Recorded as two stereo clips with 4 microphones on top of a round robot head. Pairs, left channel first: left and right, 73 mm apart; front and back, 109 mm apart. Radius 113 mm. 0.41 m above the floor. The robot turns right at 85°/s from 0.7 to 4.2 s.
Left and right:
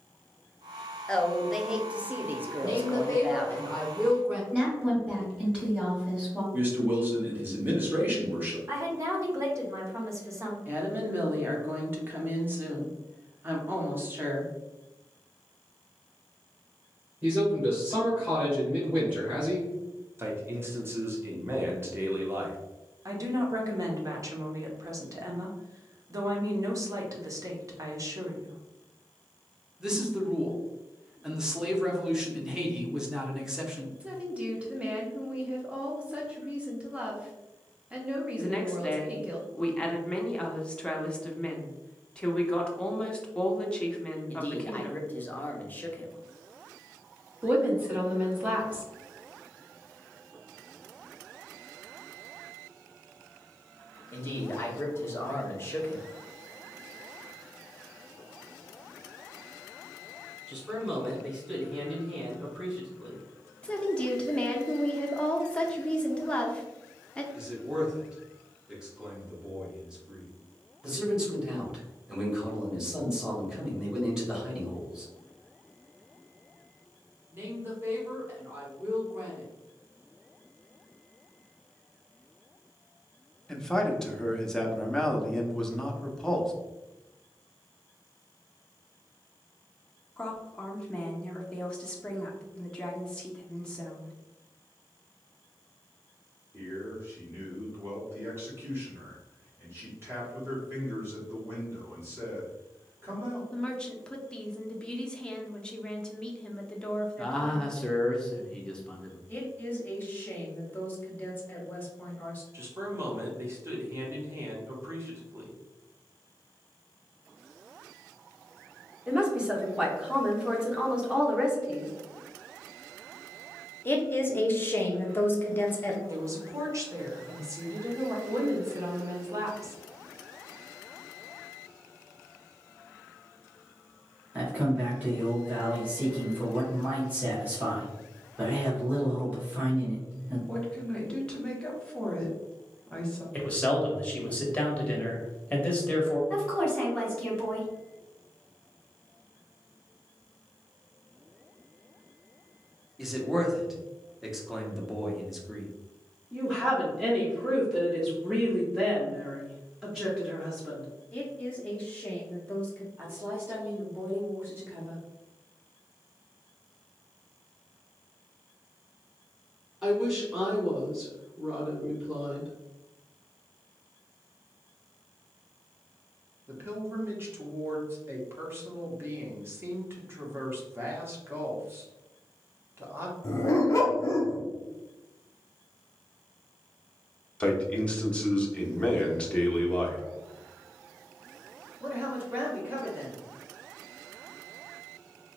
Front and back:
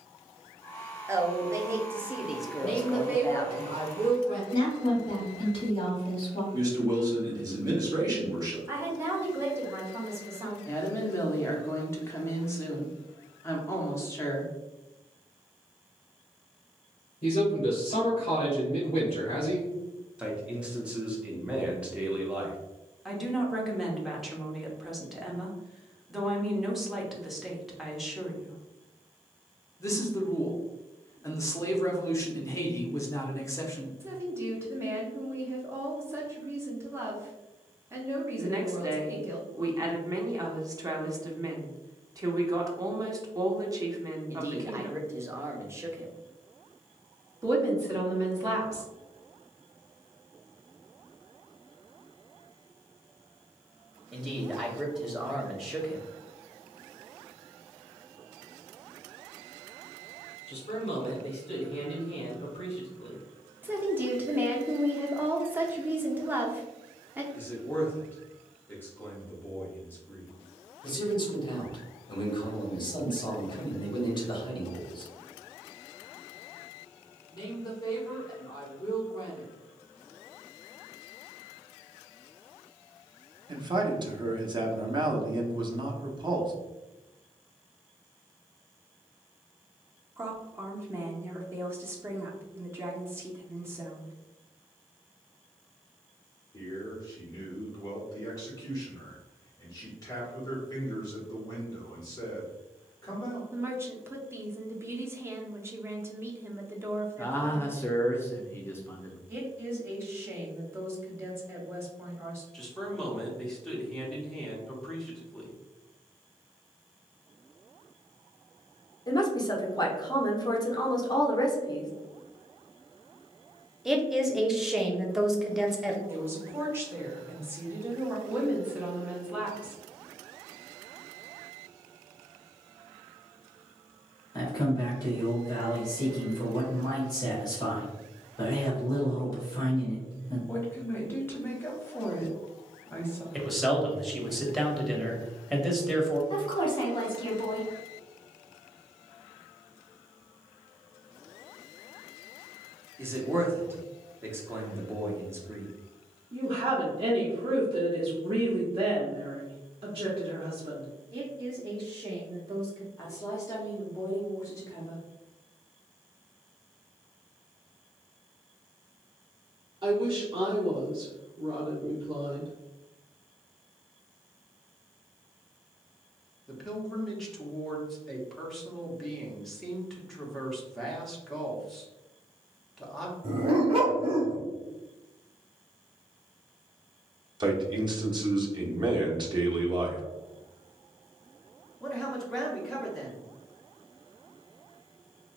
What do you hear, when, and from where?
1.1 s a woman speaking: 150° left, 0.8 m; by 3.6 s 5° left, 0.8 m
2.6 s a woman speaking: 70° left, 1.8 m; by 4.4 s 155° right, 1.8 m
4.5 s a woman speaking: 20° right, 1.9 m
6.5 s a man speaking: 140° right, 1.4 m
8.7 s a woman speaking: 120° right, 1.3 m
10.7 s a woman speaking: 50° right, 1.0 m
17.2 s a man speaking: 25° right, 1.7 m
20.2 s a man speaking: 110° right, 0.9 m
23.1 s a woman speaking: 90° right, 1.0 m
29.8 s a man speaking: 15° right, 0.9 m
34.0 s a woman speaking: 145° right, 1.1 m
38.4 s a woman speaking: 155° left, 1.0 m
44.3 s a man speaking: 135° left, 0.9 m
47.4 s a woman speaking: 140° right, 1.4 m
54.1 s a man speaking: 95° left, 0.9 m
60.5 s a man speaking: 15° right, 2.0 m
63.6 s a woman speaking: 140° left, 0.8 m
67.3 s a man speaking: 30° right, 1.3 m
70.8 s a man speaking: 10° right, 1.4 m
77.3 s a woman speaking: 40° right, 1.2 m
83.5 s a man speaking: 170° left, 0.9 m
90.2 s a woman speaking: 150° left, 0.8 m
96.5 s a man speaking: 45° right, 1.4 m
103.5 s a woman speaking: 150° left, 0.8 m
107.2 s a man speaking: 30° left, 0.8 m
109.3 s a woman speaking: 130° left, 1.5 m
112.5 s a man speaking: 85° right, 1.2 m
119.1 s a woman speaking: 20° right, 0.9 m
123.8 s a woman speaking: 95° left, 0.9 m
126.1 s a woman speaking: 115° right, 1.1 m
128.3 s a woman speaking: 105° right, 1.1 m
134.3 s a man speaking: 35° right, 1.8 m
140.5 s a woman speaking: 30° left, 1.1 m
143.3 s a man speaking: 90° left, 1.2 m
146.3 s a woman speaking: 5° left, 1.3 m
153.0 s a man speaking: 170° right, 1.0 m
156.3 s a woman speaking: 170° right, 1.1 m
161.1 s a woman speaking: 155° left, 1.0 m
163.0 s a woman speaking: 45° right, 1.0 m
169.8 s a woman speaking: 170° right, 1.9 m
176.5 s a woman speaking: 85° right, 1.2 m
183.2 s a dog barking: 140° left, 0.8 m
187.4 s a man speaking: 155° left, 1.1 m
191.8 s a man speaking: 80° right, 1.4 m